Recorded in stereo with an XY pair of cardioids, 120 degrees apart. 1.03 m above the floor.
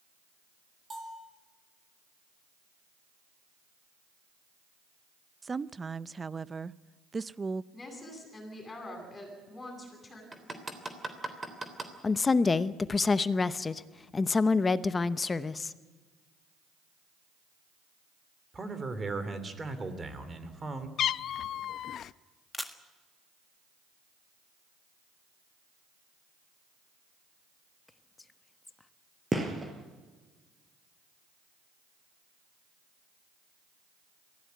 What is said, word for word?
Sometimes, however, this rule. On Sunday, the procession rested, and someone read divine service. Part of her hair had straggled down and hung.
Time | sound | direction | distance
0.9 | a bell | 20° right | 5 m
5.4 | a woman speaking | 20° right | 0.6 m
7.7 | a woman speaking | 20° left | 10 m
10.3 | hammering | 15° right | 3 m
12.0 | a woman speaking | 25° left | 0.8 m
18.5 | a man speaking | 20° right | 3 m
21.0 | a cat meowing | 60° left | 0.5 m
22.5 | a camera shutter | 5° left | 1.6 m
27.9 | whispering | 15° left | 1.1 m
29.3 | a gunshot | 15° right | 4.5 m